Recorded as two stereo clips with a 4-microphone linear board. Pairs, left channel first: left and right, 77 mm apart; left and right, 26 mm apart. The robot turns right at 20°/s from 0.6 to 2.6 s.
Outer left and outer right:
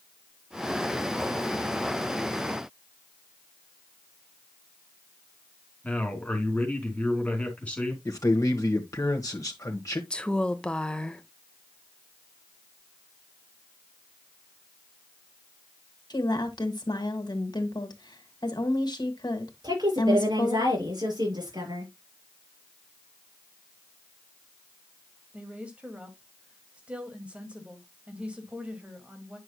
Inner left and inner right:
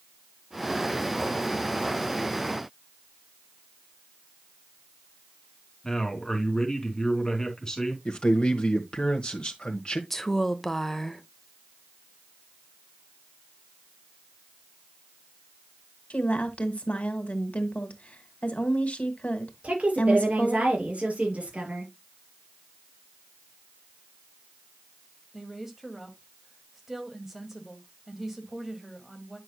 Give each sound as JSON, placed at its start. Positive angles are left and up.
{"t": 5.8, "sound": "a man speaking", "side_deg": 20, "distance_m": 3.5}
{"t": 8.1, "sound": "a man speaking", "side_deg": 40, "distance_m": 1.2}
{"t": 10.1, "sound": "a woman speaking", "side_deg": 10, "distance_m": 0.9}
{"t": 16.1, "sound": "a woman speaking", "side_deg": 60, "distance_m": 1.8}
{"t": 19.6, "sound": "a woman speaking", "side_deg": -60, "distance_m": 5.5}
{"t": 25.3, "sound": "a woman speaking", "side_deg": -15, "distance_m": 1.8}